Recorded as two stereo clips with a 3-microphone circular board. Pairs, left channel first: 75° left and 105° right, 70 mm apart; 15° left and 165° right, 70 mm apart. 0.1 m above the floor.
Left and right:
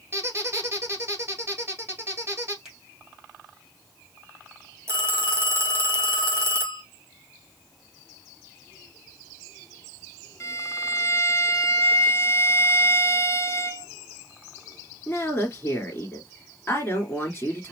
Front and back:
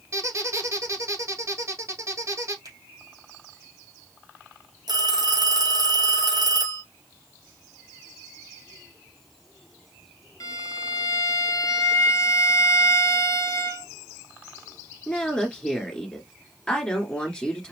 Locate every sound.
0.1 s a squeak: 145° right, 1.2 m
2.6 s a finger snap: 175° left, 4 m
4.9 s a phone ringing: 160° right, 3 m
10.4 s a violin: 35° left, 0.6 m
15.1 s a woman speaking: 85° left, 1.7 m